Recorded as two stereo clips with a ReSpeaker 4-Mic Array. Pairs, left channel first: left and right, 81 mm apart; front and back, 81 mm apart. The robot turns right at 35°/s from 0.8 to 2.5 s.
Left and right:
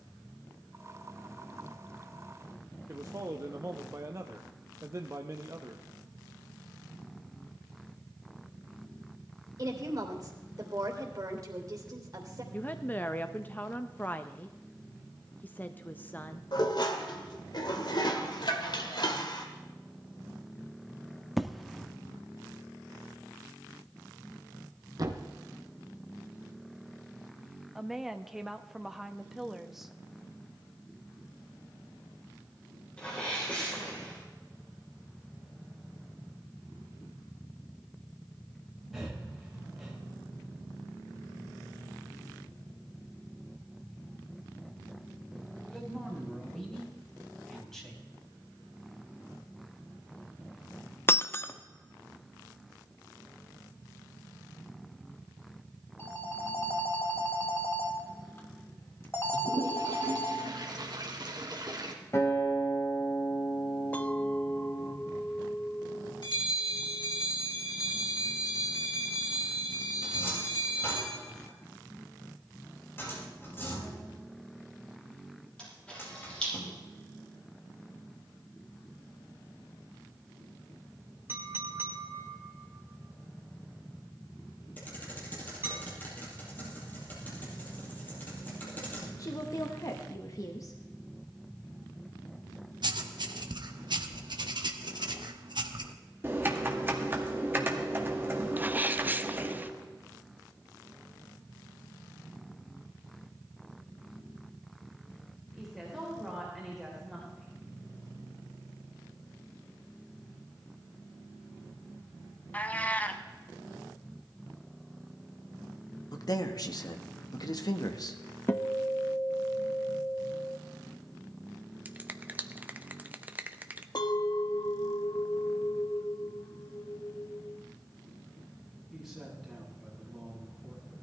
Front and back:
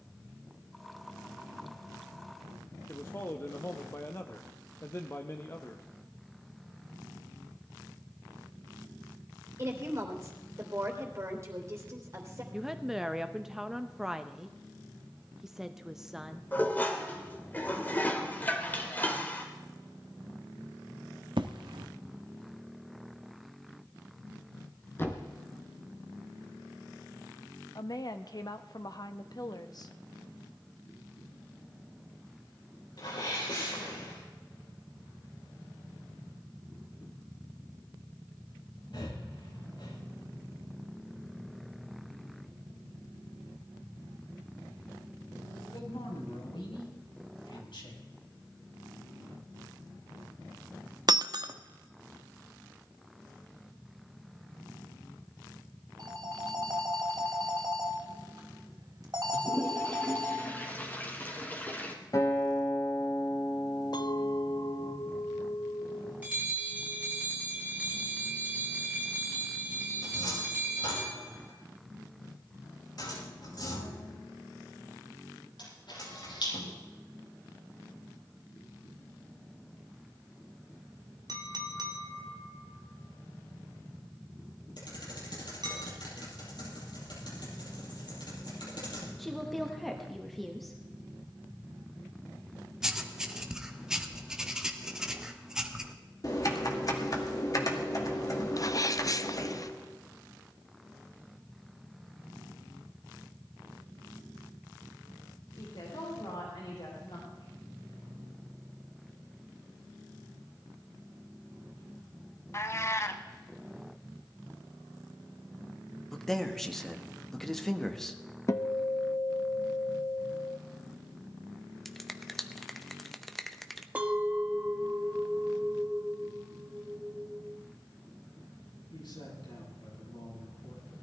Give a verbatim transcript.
It was followed in a moment by another, and then by many others. In a few moments, the board had burned to a distance of seven... You had Mary up in town on Friday, he said to his son. A man came out from behind the pillars. Good morning, Romy. Handshake. She will feel hurt if you refuse. He says all right and he does nothing. Look there, she said. Look at his fingers. He sat down by the long portrait.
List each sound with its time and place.
2.9 s a man speaking: 50° right, 0.8 m
9.6 s a woman speaking: 130° right, 3 m
12.5 s a woman speaking: 105° left, 0.6 m
16.5 s dishes clattering: 70° left, 1.7 m
21.4 s an explosion: straight behind, 0.9 m
25.0 s a thud: 55° right, 2 m
27.8 s a woman speaking: 5° right, 1.0 m
33.0 s a sneeze: 20° left, 4 m
38.9 s breathing: 5° right, 4.5 m
45.7 s a man speaking: 5° left, 4.5 m
51.1 s breaking glass: 150° left, 0.6 m
56.0 s a phone ringing: 145° left, 3 m
59.3 s a toilet flushing: 65° right, 2.5 m
62.1 s a guitar: 40° left, 5 m
63.9 s a clink: 20° left, 0.6 m
66.2 s a bell: 110° left, 5.5 m
70.0 s a cupboard door: 30° left, 5.5 m
75.6 s a camera shutter: 15° left, 7.5 m
81.3 s a clink: 150° right, 2 m
84.8 s typing on a keyboard: 25° left, 5.5 m
89.2 s a woman speaking: 90° left, 1.2 m
92.8 s writing: 95° right, 1.2 m
96.2 s typing on a keyboard: 30° right, 1.9 m
98.6 s a sneeze: 30° right, 0.7 m
105.5 s a woman speaking: straight ahead, 3.5 m
112.5 s a cat meowing: 30° left, 0.9 m
116.1 s a man speaking: 85° left, 1.3 m
118.5 s a guitar: 35° left, 0.9 m
121.8 s a finger snap: 80° right, 0.8 m
124.0 s a clink: 110° left, 0.8 m
128.9 s a man speaking: 5° right, 6.5 m